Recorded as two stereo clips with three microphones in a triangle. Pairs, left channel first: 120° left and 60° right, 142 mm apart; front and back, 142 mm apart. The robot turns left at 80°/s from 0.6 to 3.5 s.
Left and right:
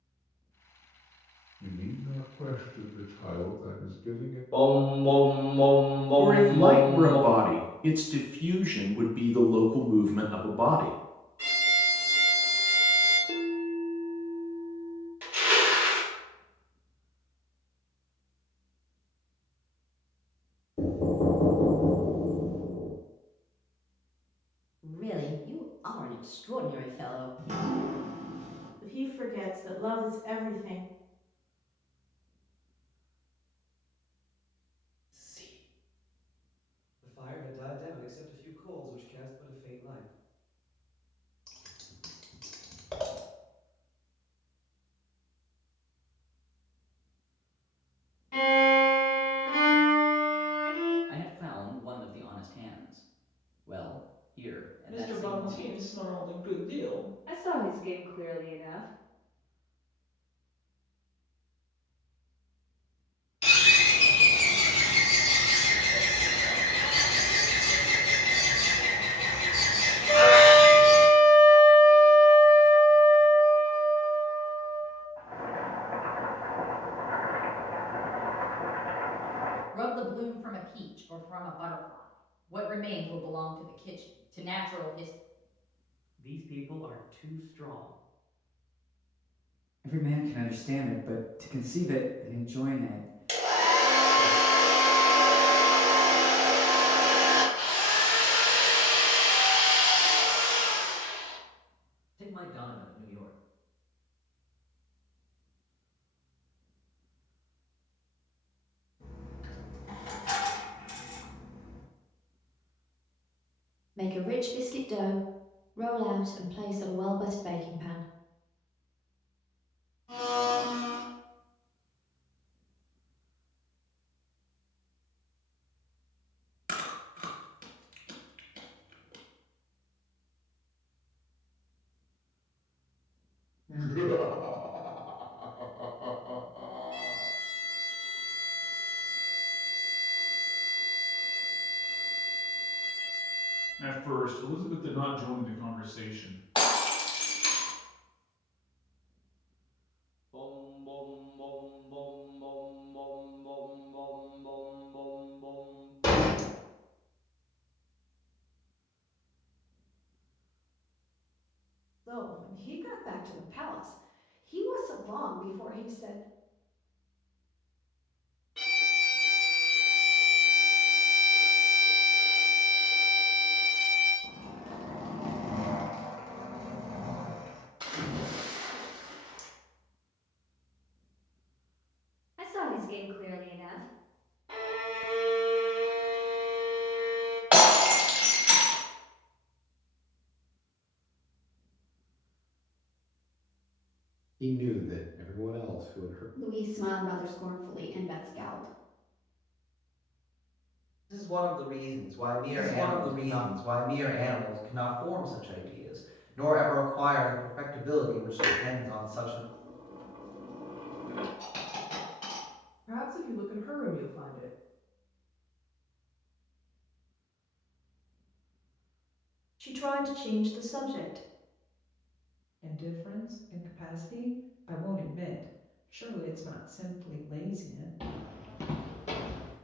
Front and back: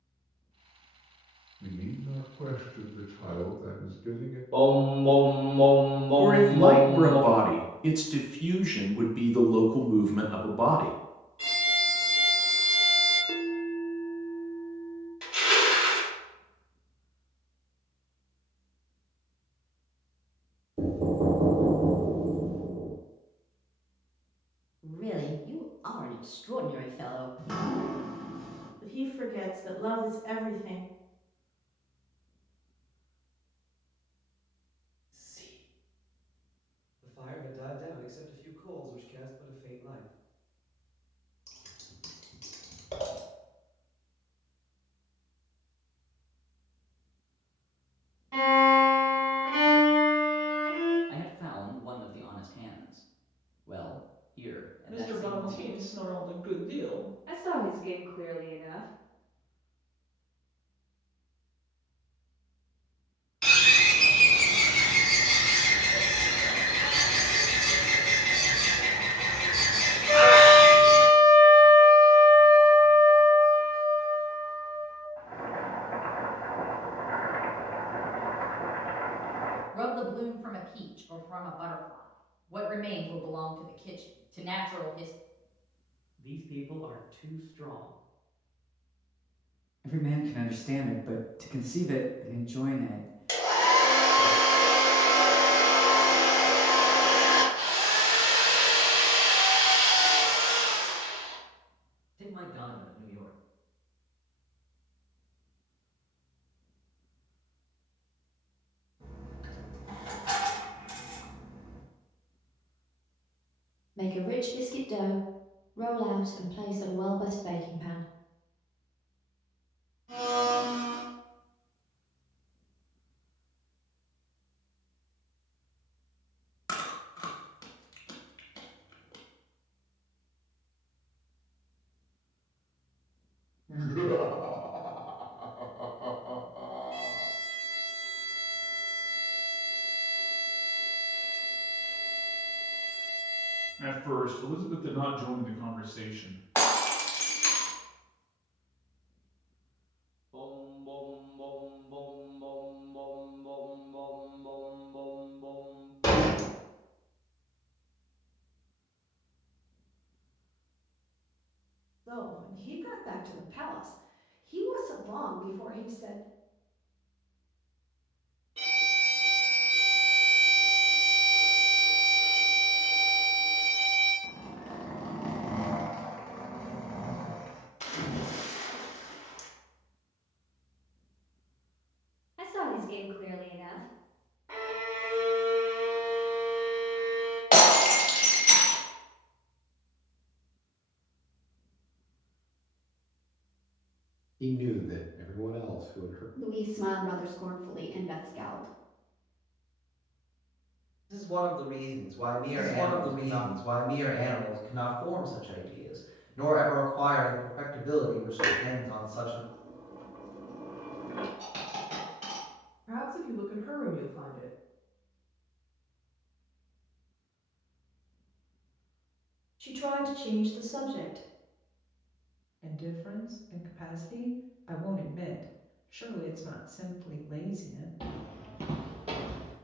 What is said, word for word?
You need not question the child that is getting it. Bom, bom, bom, Or if bom, light were bom, a bom. body, its diffusion would be the local movement of a body. Really, you are an extraordinary fellow. But he forgets that love is everything. See. The fire had died down except a few coals which cast but a faint light. I had found one of the honest hands. Well, here, at that Mister same Valentine moment... snarled a good deal. I saw his game clearly enough. Rub the bloom from a peach or from a butterfly. What remains will belong to the kitchen, to natural history. These people are too strong. Every man can understand it, but to conceive it and join it... Take Mike Donovan of New York. Make a rich biscuit dough, roll out and place on a well-buttered baking pan. At first, Elizabeth did not join the conversation. Bom, bom, bom, bom, bom, bom, bom, bom, bom, bom, bom. Though, when he got back to the palace, he wasn't long before he said, I saw his game clearly enough. He knew that everyone else who had heard... Louise smiled rather scornfully, and Beth scowled. This is one of the reasons why mere animals, one of the reasons why mere animals cannot form such ideas, nor ever acquire the perfectibility which depends on such an... Perhaps if you look in her room, you'll find it. She tried to change the subject. Indifference, incapacity, I won't admit. Surely it's not simply laziness.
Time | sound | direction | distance
1.6 | a man speaking | 105° right | 1.7 m
4.5 | singing | 170° right | 1.1 m
6.2 | a man speaking | 105° right | 0.6 m
11.4 | a violin | 10° right | 1.6 m
13.3 | a bell | 90° right | 0.5 m
15.2 | crushing | 110° right | 1.0 m
20.8 | knocking | 150° left | 0.6 m
24.8 | a woman speaking | 65° left | 0.7 m
27.4 | dripping | 90° right | 0.5 m
28.8 | a woman speaking | 85° right | 1.2 m
35.1 | whispering | 140° right | 0.8 m
37.0 | a man speaking | 115° left | 1.5 m
41.5 | scissors | 35° left | 0.8 m
48.3 | a violin | 115° left | 1.8 m
51.1 | a man speaking | 40° right | 0.7 m
54.9 | a woman speaking | 105° left | 1.6 m
57.3 | a woman speaking | 130° left | 1.8 m
63.4 | a bird | 85° left | 0.9 m
70.1 | a trumpet | 95° left | 1.0 m
75.2 | boiling | 60° right | 1.1 m
79.7 | a woman speaking | 125° left | 1.3 m
86.2 | a man speaking | 175° left | 0.9 m
89.8 | a man speaking | 80° right | 0.8 m
93.3 | a hair dryer | 65° right | 0.9 m
97.5 | a drill | 175° left | 1.7 m
102.2 | a man speaking | 160° left | 1.8 m
109.0 | a dropped coin | 125° left | 1.4 m
114.0 | a woman speaking | 20° left | 0.9 m
120.1 | a blender | 160° left | 1.8 m
126.7 | chewing | 65° right | 0.7 m
133.7 | laughter | 135° left | 1.8 m
136.9 | a violin | 160° left | 0.7 m
143.8 | a man speaking | 100° left | 1.8 m
146.6 | breaking glass | 70° left | 0.6 m
150.3 | singing | 145° left | 0.6 m
156.0 | a door slam | 60° left | 0.9 m
162.1 | a woman speaking | 160° left | 1.3 m
168.6 | a violin | 150° right | 0.7 m
174.2 | a zipper | 80° left | 1.0 m
177.8 | a splash | 15° right | 0.6 m
182.4 | a woman speaking | 10° right | 0.9 m
184.5 | a violin | 110° right | 0.7 m
187.5 | breaking glass | 20° left | 0.9 m
194.4 | a man speaking | 35° right | 0.7 m
196.3 | a woman speaking | 110° left | 1.3 m
201.1 | a man speaking | 155° left | 1.5 m
202.6 | a man speaking | 10° left | 1.4 m
208.4 | a clunk | 115° right | 0.6 m
211.4 | a dropped coin | 145° left | 1.5 m
212.9 | a woman speaking | 110° left | 0.7 m
219.6 | a woman speaking | 150° right | 1.1 m
222.6 | a woman speaking | 90° left | 1.4 m
228.0 | footsteps | 40° right | 0.8 m